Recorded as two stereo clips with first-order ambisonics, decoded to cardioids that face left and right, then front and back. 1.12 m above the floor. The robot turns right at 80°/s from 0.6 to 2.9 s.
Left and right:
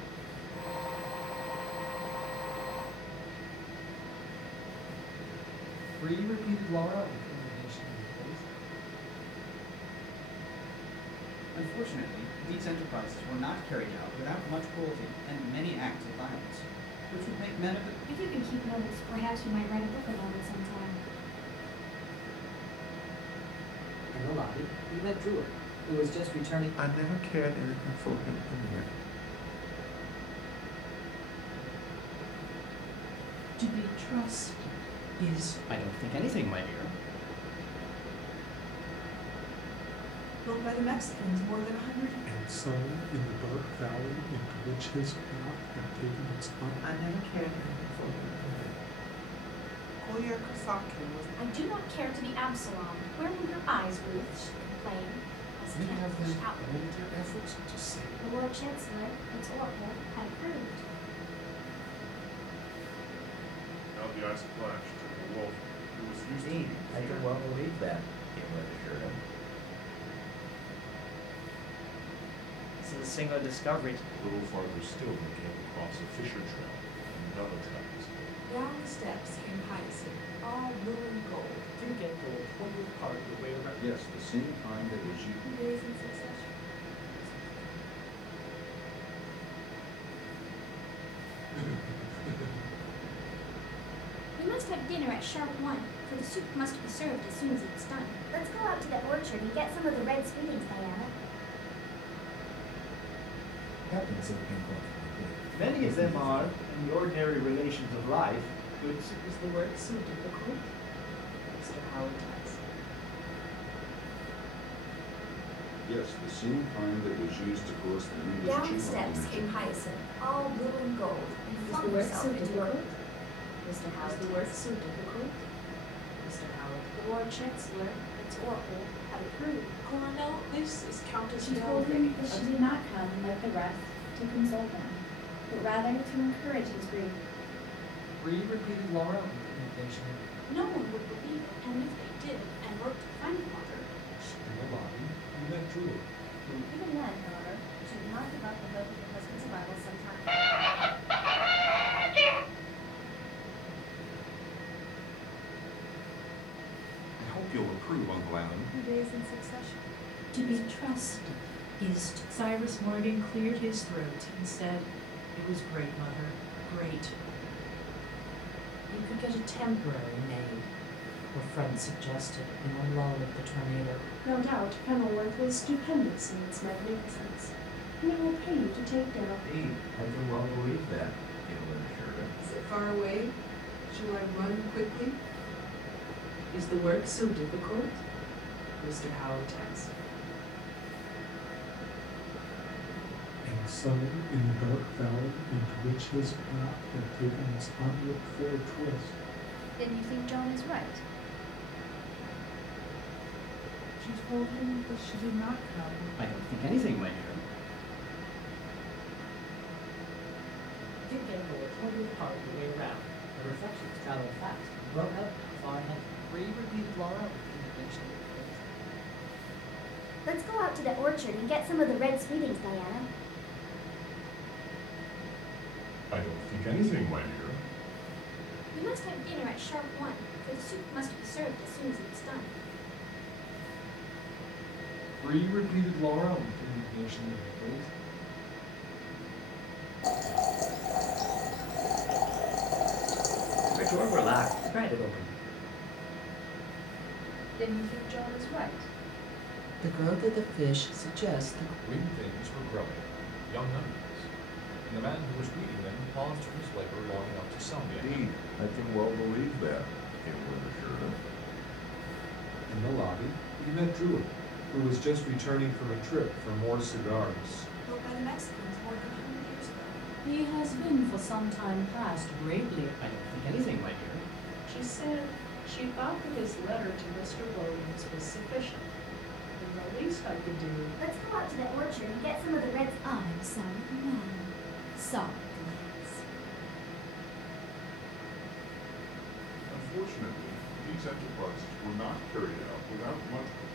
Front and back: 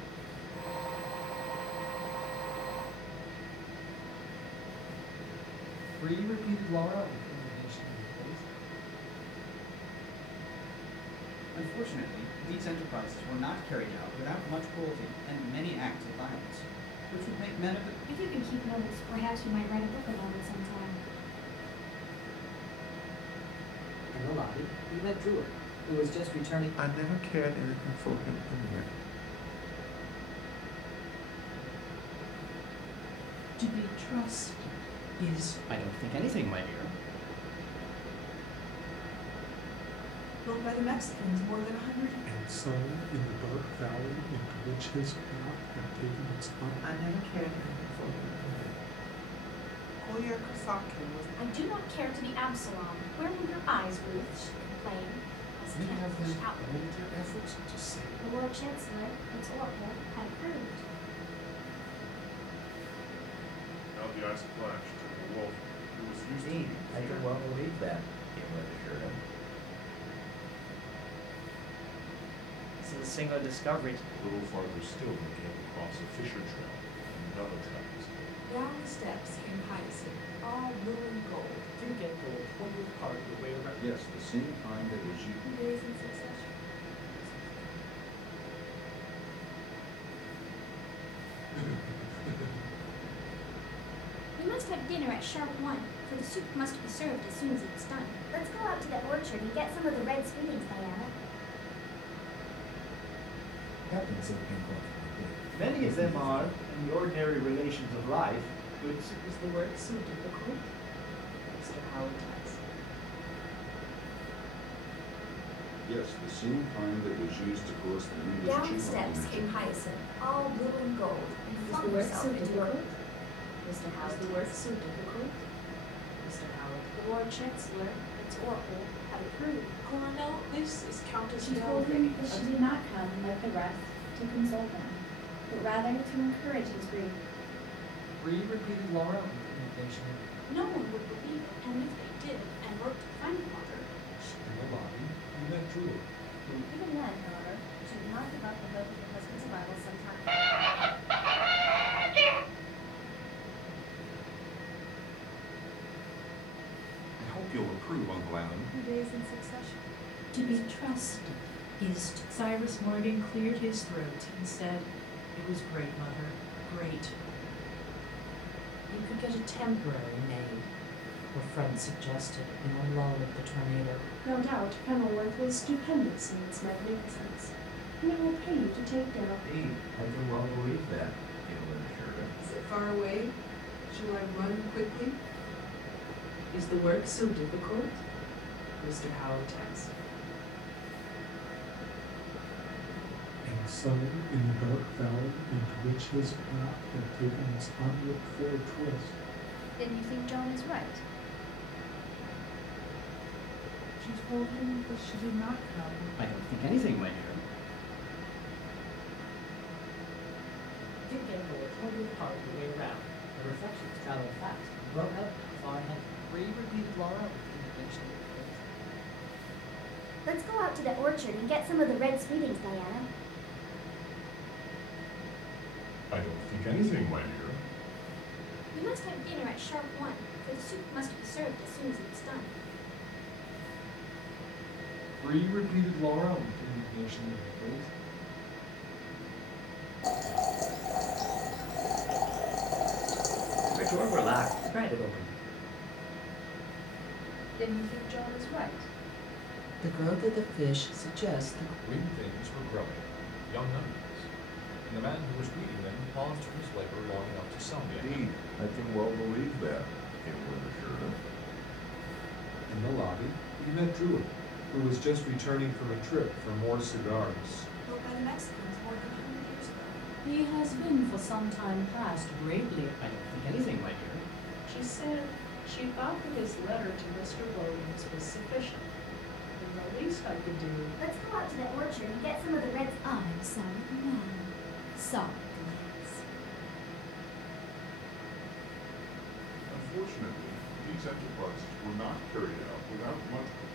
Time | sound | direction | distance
6.0 | a man speaking | 5° left | 1.6 m
11.6 | a man speaking | 45° left | 1.1 m
18.1 | a woman speaking | 20° left | 1.4 m
24.1 | a man speaking | 35° right | 2.5 m
26.8 | a man speaking | 35° left | 0.6 m
33.6 | a woman speaking | 50° right | 1.7 m
35.7 | a man speaking | 145° left | 0.6 m
40.5 | a woman speaking | 45° right | 3 m
42.3 | a man speaking | 165° right | 0.5 m
46.8 | a man speaking | 120° left | 1.6 m
50.0 | a woman speaking | 40° right | 0.5 m
51.4 | a woman speaking | 20° right | 2.5 m
55.7 | a man speaking | 95° right | 0.7 m
58.2 | a woman speaking | 100° left | 1.4 m
63.9 | a man speaking | 40° right | 2.5 m
66.4 | a man speaking | 135° right | 0.6 m
72.8 | a man speaking | 135° left | 0.6 m
74.1 | a man speaking | 70° right | 1.0 m
78.5 | a woman speaking | 20° right | 1.8 m
81.8 | a man speaking | 60° left | 0.9 m
83.8 | a man speaking | 105° left | 0.7 m
85.4 | a woman speaking | 15° right | 1.2 m
91.5 | laughter | 20° right | 1.6 m
94.4 | a woman speaking | 40° left | 0.9 m
98.3 | a woman speaking | 60° right | 1.1 m
103.9 | a man speaking | 10° left | 1.2 m
105.5 | a man speaking | 105° left | 0.8 m
109.2 | a woman speaking | 120° left | 1.0 m
115.9 | a man speaking | 160° left | 1.5 m
118.4 | a woman speaking | 5° left | 1.5 m
121.7 | a woman speaking | 120° left | 1.1 m
124.0 | a woman speaking | 135° left | 1.7 m
127.0 | a woman speaking | 20° left | 0.9 m
129.8 | a woman speaking | 45° left | 1.0 m
131.4 | a woman speaking | 130° left | 1.6 m
138.2 | a man speaking | 145° left | 1.0 m
140.5 | a woman speaking | 10° left | 1.3 m
144.4 | a man speaking | 5° right | 1.6 m
146.7 | a woman speaking | 20° right | 0.6 m
150.3 | a scream | 155° left | 1.5 m
157.2 | a man speaking | 95° left | 0.8 m
158.7 | a woman speaking | 120° left | 0.6 m
160.3 | a woman speaking | 35° left | 1.2 m
162.3 | a woman speaking | 50° right | 1.6 m
168.9 | a woman speaking | 40° left | 1.0 m
174.2 | a woman speaking | 125° left | 1.4 m
179.4 | a man speaking | 160° left | 1.8 m
182.4 | a woman speaking | 35° right | 2.5 m
186.5 | a woman speaking | 10° right | 1.7 m
193.4 | a man speaking | 130° left | 1.1 m
199.8 | a woman speaking | 50° right | 0.6 m
204.0 | a woman speaking | 90° left | 0.6 m
206.2 | a man speaking | 5° left | 0.6 m
211.1 | a man speaking | 60° right | 1.2 m
213.4 | a man speaking | 50° right | 1.4 m
216.3 | a man speaking | 25° right | 0.6 m
220.3 | a woman speaking | 140° left | 0.7 m
226.1 | a man speaking | 20° right | 2.5 m
228.7 | a woman speaking | 30° left | 1.1 m
235.2 | a man speaking | 135° left | 0.9 m
240.0 | boiling | 65° left | 0.6 m
243.7 | a man speaking | 110° left | 0.8 m
247.6 | a woman speaking | 30° right | 2.5 m
249.8 | a woman speaking | 80° right | 0.8 m
251.8 | a man speaking | 20° right | 2.5 m
258.0 | a man speaking | 95° left | 0.6 m
262.7 | a man speaking | 5° right | 2 m
267.9 | a woman speaking | 160° left | 1.7 m
270.2 | a woman speaking | 15° left | 1.0 m
273.0 | a man speaking | 55° right | 0.9 m
274.7 | a woman speaking | 20° right | 2.5 m
281.0 | a woman speaking | 50° right | 1.7 m
283.0 | a woman speaking | 5° right | 0.6 m
289.7 | a man speaking | 175° left | 0.9 m